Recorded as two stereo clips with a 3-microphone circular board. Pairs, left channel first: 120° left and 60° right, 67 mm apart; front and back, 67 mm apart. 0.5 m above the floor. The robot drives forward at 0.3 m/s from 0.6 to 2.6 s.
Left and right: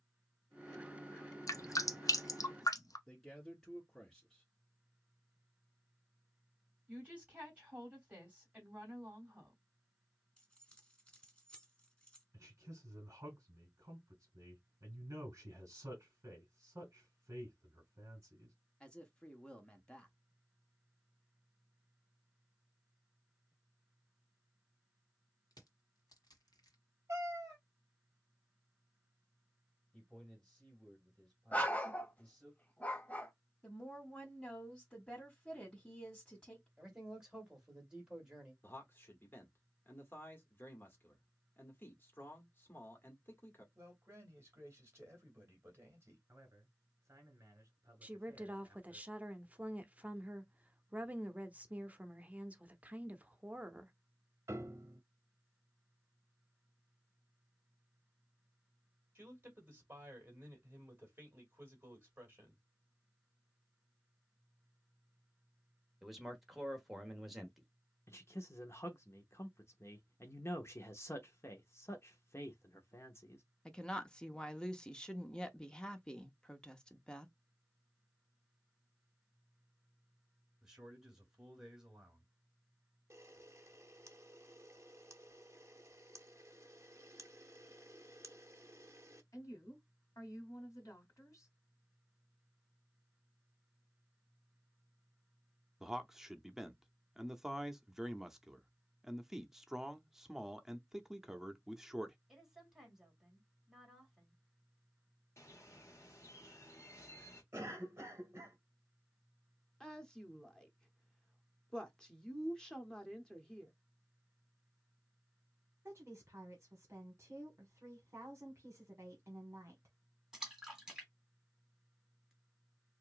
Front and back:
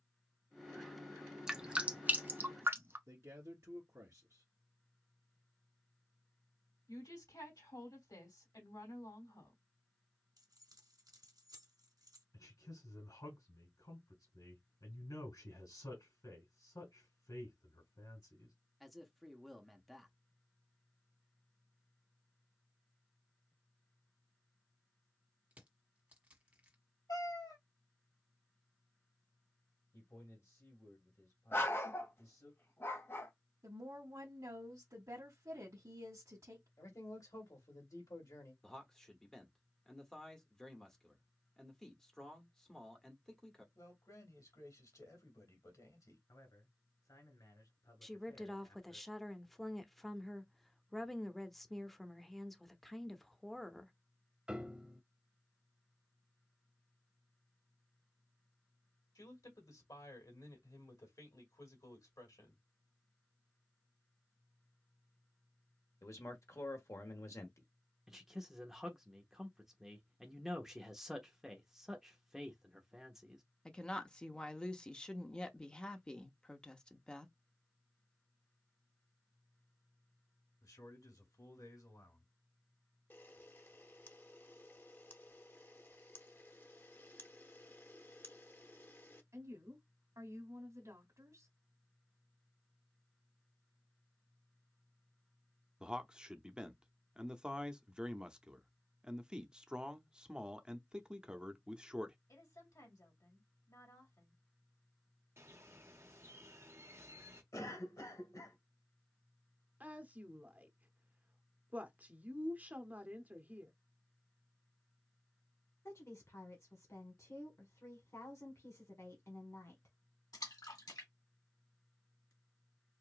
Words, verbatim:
They gathered to a crisis. You just catch hold of this and run along home. And she kisses and hugs me, comforts me, and you know she has such faith, such faith in her fancies. As if free will meant that. He pointed seaward with his pipe. His silky... The more one knows, the better fitted he is to take... Everything looks hopeful for the depot journey. The hocks should be bent, and the thighs very muscular, and the feet strong, small, and thickly cut. Well, Granny is gracious to everybody but Auntie. However, Simon managed the public... She ripped it off with a shudder and flung it from her, rubbing the red smear from her hands with a kind of horror. She looked up at the spire and then at him with a faintly quizzical expression. It was marked chloroform and was empty. And she kisses and hugs me, comforts me, and you know she has such faith, such faith in her fancies. I cannot see why Lucy shouldn't yet be happy, protested Beth. The shortage is a full day's allowance. And you? Are you one of the doctors? The hocks should be bent, and the thighs very muscular, and the feet strong, small, and thickly covered with short... It is sometimes open, not often. As you like, but you shall not enter here. Such of these pirates will spend two or three thousand pieces of eight in a night.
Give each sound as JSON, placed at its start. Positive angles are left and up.
{"t": 1.5, "sound": "dripping", "azimuth_deg": 105, "distance_m": 0.6}
{"t": 3.1, "sound": "a man speaking", "azimuth_deg": -155, "distance_m": 1.7}
{"t": 6.9, "sound": "a woman speaking", "azimuth_deg": 5, "distance_m": 3.0}
{"t": 10.4, "sound": "keys jangling", "azimuth_deg": -165, "distance_m": 1.6}
{"t": 12.3, "sound": "a man speaking", "azimuth_deg": -20, "distance_m": 2.5}
{"t": 18.8, "sound": "a man speaking", "azimuth_deg": 80, "distance_m": 0.9}
{"t": 25.5, "sound": "crushing", "azimuth_deg": 110, "distance_m": 1.3}
{"t": 27.1, "sound": "a cat meowing", "azimuth_deg": -10, "distance_m": 2.5}
{"t": 29.9, "sound": "a man speaking", "azimuth_deg": 35, "distance_m": 2.0}
{"t": 31.5, "sound": "a dog barking", "azimuth_deg": 55, "distance_m": 1.0}
{"t": 33.6, "sound": "a woman speaking", "azimuth_deg": -165, "distance_m": 1.6}
{"t": 36.8, "sound": "a man speaking", "azimuth_deg": 15, "distance_m": 2.5}
{"t": 38.6, "sound": "a man speaking", "azimuth_deg": 75, "distance_m": 1.5}
{"t": 43.8, "sound": "a man speaking", "azimuth_deg": -10, "distance_m": 2.5}
{"t": 46.3, "sound": "a man speaking", "azimuth_deg": -20, "distance_m": 2.5}
{"t": 48.0, "sound": "a woman speaking", "azimuth_deg": -80, "distance_m": 0.7}
{"t": 54.5, "sound": "a piano", "azimuth_deg": -100, "distance_m": 0.6}
{"t": 59.1, "sound": "a man speaking", "azimuth_deg": -5, "distance_m": 2.5}
{"t": 66.0, "sound": "a man speaking", "azimuth_deg": 25, "distance_m": 1.3}
{"t": 68.1, "sound": "a man speaking", "azimuth_deg": 95, "distance_m": 0.9}
{"t": 73.7, "sound": "a woman speaking", "azimuth_deg": 55, "distance_m": 0.7}
{"t": 80.6, "sound": "a man speaking", "azimuth_deg": 20, "distance_m": 3.0}
{"t": 83.1, "sound": "a camera shutter", "azimuth_deg": -40, "distance_m": 0.7}
{"t": 89.3, "sound": "a woman speaking", "azimuth_deg": 145, "distance_m": 2.0}
{"t": 95.8, "sound": "a man speaking", "azimuth_deg": -125, "distance_m": 0.7}
{"t": 102.3, "sound": "a woman speaking", "azimuth_deg": 20, "distance_m": 2.5}
{"t": 105.4, "sound": "a bird", "azimuth_deg": 150, "distance_m": 1.3}
{"t": 107.5, "sound": "a cough", "azimuth_deg": -10, "distance_m": 2.0}
{"t": 109.8, "sound": "a woman speaking", "azimuth_deg": -170, "distance_m": 1.0}
{"t": 115.8, "sound": "a woman speaking", "azimuth_deg": -25, "distance_m": 2.0}
{"t": 120.3, "sound": "a splash", "azimuth_deg": 20, "distance_m": 2.0}